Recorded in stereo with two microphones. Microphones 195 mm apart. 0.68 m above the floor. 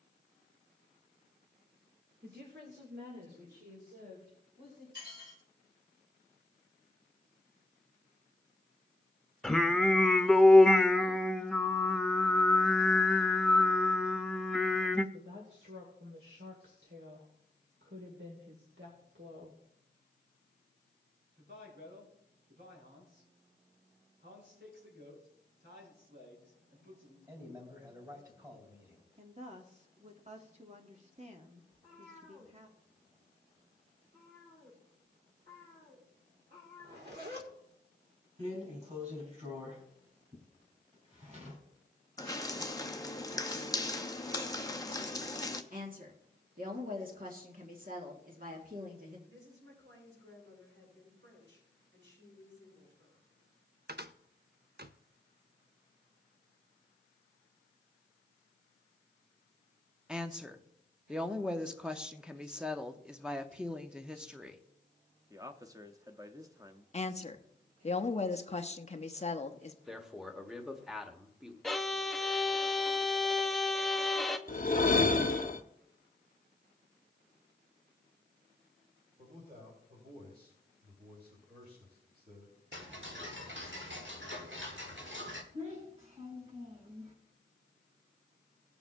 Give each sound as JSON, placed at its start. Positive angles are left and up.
{"t": 2.2, "sound": "a woman speaking", "side_deg": -50, "distance_m": 1.6}
{"t": 5.0, "sound": "dishes clattering", "side_deg": -85, "distance_m": 4.0}
{"t": 9.4, "sound": "singing", "side_deg": 5, "distance_m": 0.6}
{"t": 15.1, "sound": "a woman speaking", "side_deg": -75, "distance_m": 1.7}
{"t": 21.4, "sound": "a man speaking", "side_deg": -60, "distance_m": 5.5}
{"t": 27.3, "sound": "a man speaking", "side_deg": -20, "distance_m": 3.5}
{"t": 29.2, "sound": "a woman speaking", "side_deg": -35, "distance_m": 1.0}
{"t": 31.7, "sound": "a cat meowing", "side_deg": -60, "distance_m": 7.0}
{"t": 36.8, "sound": "a zipper", "side_deg": -55, "distance_m": 2.0}
{"t": 38.4, "sound": "a drawer", "side_deg": -35, "distance_m": 3.5}
{"t": 42.2, "sound": "dripping", "side_deg": 20, "distance_m": 0.7}
{"t": 45.7, "sound": "a woman speaking", "side_deg": -45, "distance_m": 1.5}
{"t": 49.3, "sound": "a woman speaking", "side_deg": -80, "distance_m": 6.5}
{"t": 53.9, "sound": "a cupboard door", "side_deg": -55, "distance_m": 0.5}
{"t": 60.1, "sound": "a woman speaking", "side_deg": -5, "distance_m": 0.8}
{"t": 65.3, "sound": "a man speaking", "side_deg": -15, "distance_m": 0.8}
{"t": 66.9, "sound": "a woman speaking", "side_deg": 35, "distance_m": 0.7}
{"t": 69.9, "sound": "a man speaking", "side_deg": 0, "distance_m": 1.1}
{"t": 71.6, "sound": "a violin", "side_deg": 0, "distance_m": 0.5}
{"t": 74.5, "sound": "a whoosh", "side_deg": 45, "distance_m": 0.7}
{"t": 79.2, "sound": "a man speaking", "side_deg": -60, "distance_m": 3.5}
{"t": 82.7, "sound": "ticking", "side_deg": -75, "distance_m": 1.2}
{"t": 85.5, "sound": "a child speaking", "side_deg": -40, "distance_m": 3.5}